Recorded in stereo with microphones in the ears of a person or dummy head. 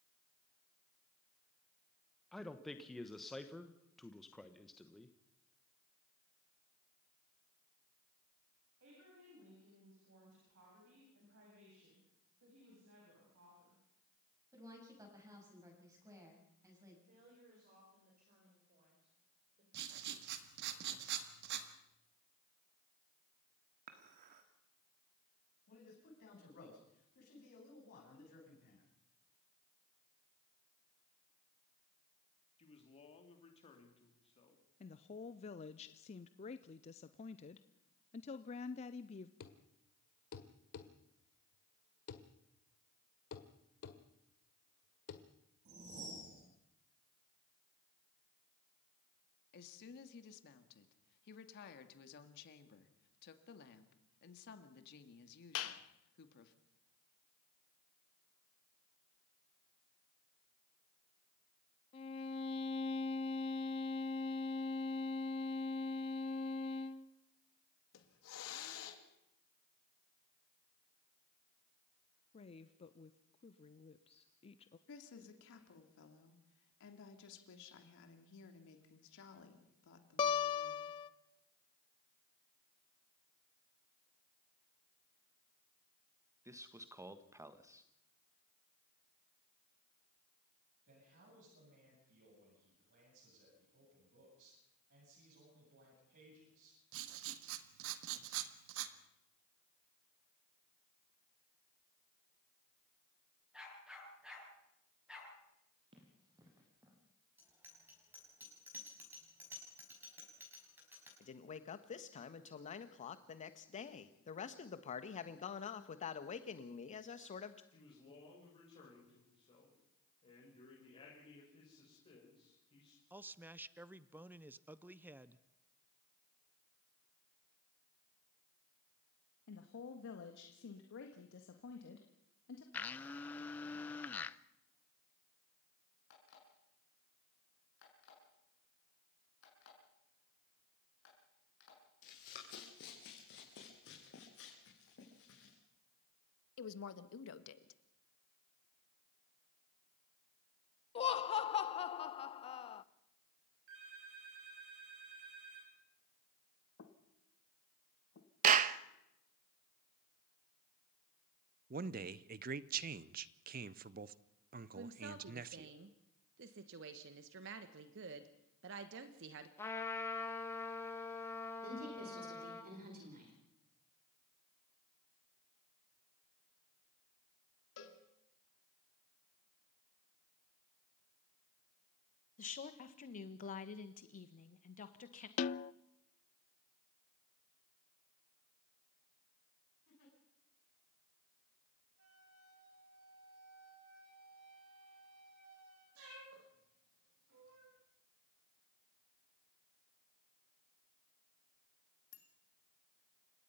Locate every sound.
2.3 s a man speaking: centre (ahead or behind), 1.1 m
8.8 s a woman speaking: 75° right (ahead or behind), 7.5 m
14.5 s a woman speaking: 20° right (ahead or behind), 7 m
17.1 s a woman speaking: 45° right (ahead or behind), 5.5 m
19.7 s writing: 60° right (ahead or behind), 1.9 m
23.9 s dishes clattering: 45° right (ahead or behind), 1.9 m
25.7 s a man speaking: 55° left (ahead or behind), 8.5 m
32.6 s a man speaking: 35° left (ahead or behind), 3 m
34.8 s a woman speaking: 25° left (ahead or behind), 0.6 m
39.4 s a thud: 60° left (ahead or behind), 1.5 m
45.6 s a whoosh: 65° right (ahead or behind), 9.5 m
49.5 s a woman speaking: 60° left (ahead or behind), 2 m
55.5 s a clap: 80° left, 1.4 m
61.9 s a violin: 35° left (ahead or behind), 1.2 m
67.9 s a hiss: 80° left, 2.5 m
72.3 s a woman speaking: 30° left (ahead or behind), 0.9 m
74.9 s a woman speaking: 75° left (ahead or behind), 3 m
80.2 s a guitar: 25° left (ahead or behind), 1.1 m
86.5 s a man speaking: 15° right (ahead or behind), 1.3 m
90.9 s a man speaking: 65° right (ahead or behind), 10 m
96.9 s writing: 75° right (ahead or behind), 1.5 m
103.5 s a dog barking: 5° right (ahead or behind), 7.5 m
105.9 s running footsteps: 25° right (ahead or behind), 3 m; by 107.0 s 10° right (ahead or behind), 4 m
107.4 s a bicycle bell: 15° right (ahead or behind), 6.5 m
111.2 s a man speaking: 40° left (ahead or behind), 1.4 m
117.7 s a man speaking: 30° left (ahead or behind), 6 m
123.1 s a man speaking: 15° right (ahead or behind), 0.5 m
129.5 s a woman speaking: 70° left (ahead or behind), 1.5 m
132.7 s a blender: 10° left (ahead or behind), 0.6 m
136.1 s an alarm clock: 75° left (ahead or behind), 6 m
142.0 s running footsteps: 50° left (ahead or behind), 5 m; by 145.5 s 80° left, 7.5 m
146.6 s a woman speaking: 80° left, 1.3 m
150.9 s laughter: 35° left (ahead or behind), 0.6 m
153.7 s a phone ringing: 70° right (ahead or behind), 7 m
156.8 s knocking: 65° left (ahead or behind), 1.7 m
158.4 s a clap: 45° right (ahead or behind), 0.8 m
161.7 s a man speaking: 45° right (ahead or behind), 0.6 m
164.8 s a woman speaking: 70° right (ahead or behind), 1.2 m
169.6 s a trumpet: 15° left (ahead or behind), 2 m
171.6 s a woman speaking: 45° right (ahead or behind), 4.5 m
177.8 s a cowbell: 85° left, 2.5 m
182.4 s a woman speaking: 45° left (ahead or behind), 1.5 m
185.4 s a snare drum: 40° left (ahead or behind), 0.5 m
189.9 s a giggle: 70° left (ahead or behind), 9 m
192.0 s a flute: 85° right, 7.5 m
195.9 s a cat meowing: 80° right, 8 m
202.1 s a bicycle bell: 50° left (ahead or behind), 2 m